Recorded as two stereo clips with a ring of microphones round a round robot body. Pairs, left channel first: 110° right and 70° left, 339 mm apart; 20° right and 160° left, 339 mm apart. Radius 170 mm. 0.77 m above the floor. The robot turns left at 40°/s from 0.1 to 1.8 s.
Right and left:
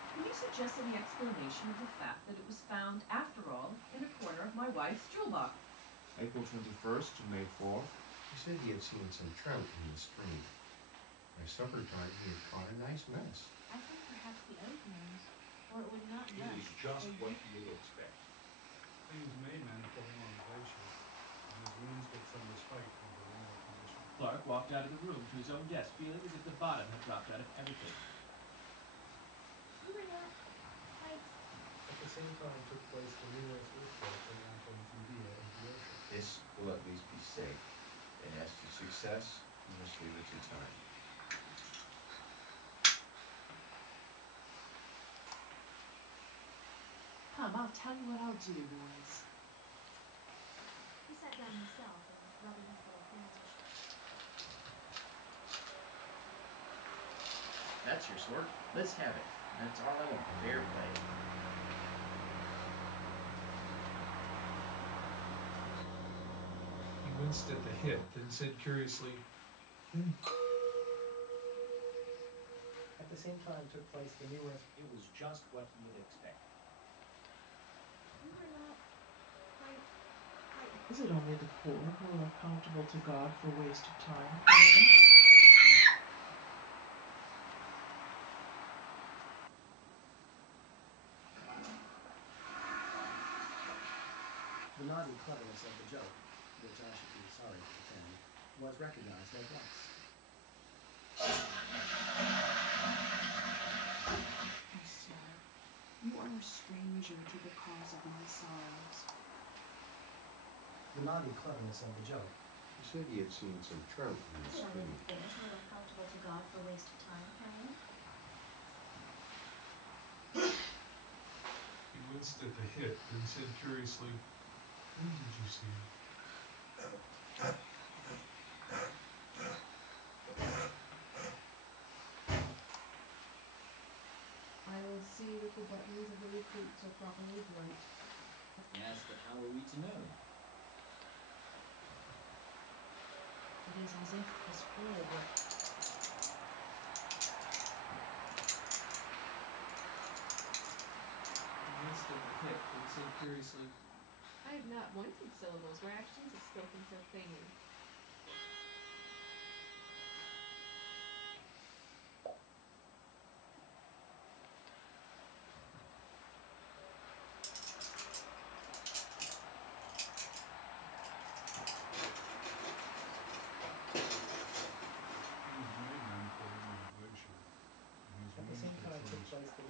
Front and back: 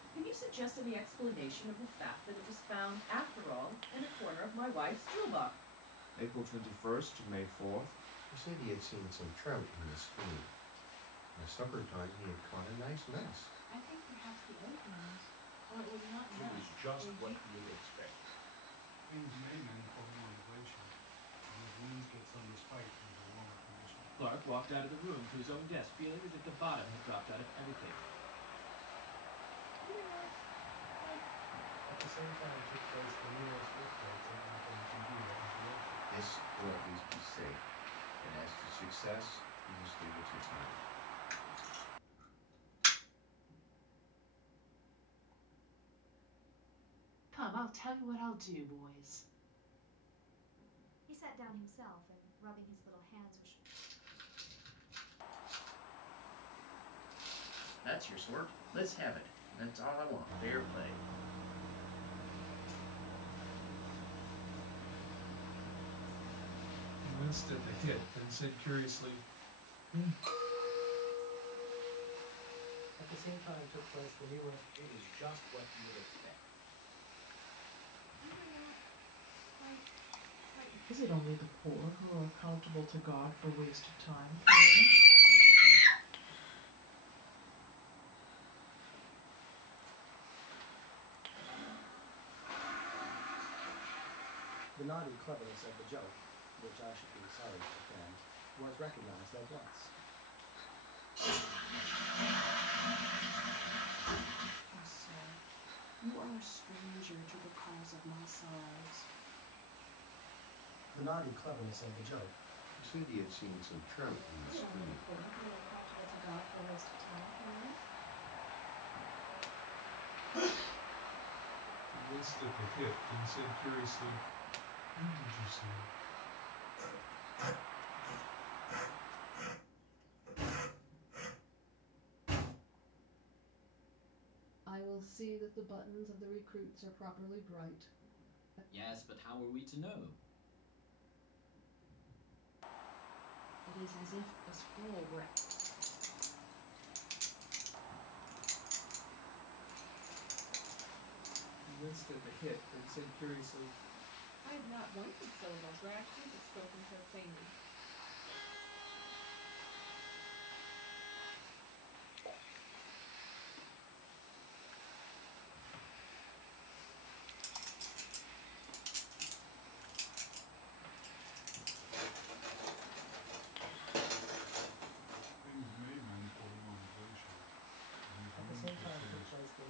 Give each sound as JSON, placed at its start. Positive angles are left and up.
{"t": 0.1, "sound": "a woman speaking", "azimuth_deg": -110, "distance_m": 1.4}
{"t": 6.2, "sound": "a man speaking", "azimuth_deg": -90, "distance_m": 1.0}
{"t": 8.3, "sound": "a man speaking", "azimuth_deg": -105, "distance_m": 0.9}
{"t": 13.7, "sound": "a woman speaking", "azimuth_deg": -120, "distance_m": 1.3}
{"t": 16.4, "sound": "a man speaking", "azimuth_deg": 130, "distance_m": 1.7}
{"t": 19.1, "sound": "a man speaking", "azimuth_deg": 160, "distance_m": 1.8}
{"t": 24.2, "sound": "a man speaking", "azimuth_deg": 170, "distance_m": 2.0}
{"t": 29.8, "sound": "a woman speaking", "azimuth_deg": -95, "distance_m": 1.2}
{"t": 31.9, "sound": "a man speaking", "azimuth_deg": 165, "distance_m": 1.8}
{"t": 36.1, "sound": "a man speaking", "azimuth_deg": 120, "distance_m": 1.8}
{"t": 41.3, "sound": "a camera shutter", "azimuth_deg": 155, "distance_m": 1.8}
{"t": 47.3, "sound": "a woman speaking", "azimuth_deg": 175, "distance_m": 1.3}
{"t": 51.1, "sound": "a woman speaking", "azimuth_deg": -165, "distance_m": 0.8}
{"t": 53.6, "sound": "a rattle", "azimuth_deg": 95, "distance_m": 0.8}
{"t": 57.8, "sound": "a man speaking", "azimuth_deg": 20, "distance_m": 0.8}
{"t": 60.3, "sound": "a microwave", "azimuth_deg": 120, "distance_m": 1.5}
{"t": 67.0, "sound": "a man speaking", "azimuth_deg": 155, "distance_m": 1.7}
{"t": 70.2, "sound": "a clink", "azimuth_deg": 140, "distance_m": 1.2}
{"t": 73.0, "sound": "a man speaking", "azimuth_deg": 135, "distance_m": 1.6}
{"t": 74.8, "sound": "a man speaking", "azimuth_deg": 115, "distance_m": 1.2}
{"t": 78.2, "sound": "a woman speaking", "azimuth_deg": 150, "distance_m": 0.8}
{"t": 80.9, "sound": "a woman speaking", "azimuth_deg": 150, "distance_m": 0.6}
{"t": 84.5, "sound": "a scream", "azimuth_deg": 40, "distance_m": 0.7}
{"t": 91.4, "sound": "a toilet flushing", "azimuth_deg": 110, "distance_m": 0.6}
{"t": 94.8, "sound": "a man speaking", "azimuth_deg": -120, "distance_m": 0.6}
{"t": 101.2, "sound": "a toilet flushing", "azimuth_deg": 145, "distance_m": 1.8}
{"t": 104.7, "sound": "a woman speaking", "azimuth_deg": -175, "distance_m": 1.5}
{"t": 110.9, "sound": "a man speaking", "azimuth_deg": 160, "distance_m": 1.9}
{"t": 112.8, "sound": "a man speaking", "azimuth_deg": 0, "distance_m": 0.6}
{"t": 114.5, "sound": "a woman speaking", "azimuth_deg": 145, "distance_m": 1.8}
{"t": 120.3, "sound": "a sneeze", "azimuth_deg": 60, "distance_m": 1.0}
{"t": 121.9, "sound": "a man speaking", "azimuth_deg": 170, "distance_m": 2.0}
{"t": 126.8, "sound": "sawing", "azimuth_deg": 125, "distance_m": 1.6}
{"t": 130.4, "sound": "knocking", "azimuth_deg": 145, "distance_m": 1.6}
{"t": 134.7, "sound": "a woman speaking", "azimuth_deg": -130, "distance_m": 0.7}
{"t": 138.7, "sound": "a man speaking", "azimuth_deg": 5, "distance_m": 0.5}
{"t": 143.7, "sound": "a woman speaking", "azimuth_deg": 50, "distance_m": 0.6}
{"t": 145.4, "sound": "a clink", "azimuth_deg": 115, "distance_m": 0.5}
{"t": 151.7, "sound": "a man speaking", "azimuth_deg": -105, "distance_m": 0.9}
{"t": 154.4, "sound": "a woman speaking", "azimuth_deg": 105, "distance_m": 0.7}
{"t": 158.2, "sound": "a violin", "azimuth_deg": 120, "distance_m": 1.7}
{"t": 162.2, "sound": "a pop", "azimuth_deg": 110, "distance_m": 0.8}
{"t": 167.4, "sound": "a clink", "azimuth_deg": 135, "distance_m": 0.8}
{"t": 171.9, "sound": "a drawer", "azimuth_deg": 180, "distance_m": 0.7}
{"t": 175.4, "sound": "a man speaking", "azimuth_deg": 175, "distance_m": 1.8}
{"t": 178.4, "sound": "a man speaking", "azimuth_deg": 135, "distance_m": 1.2}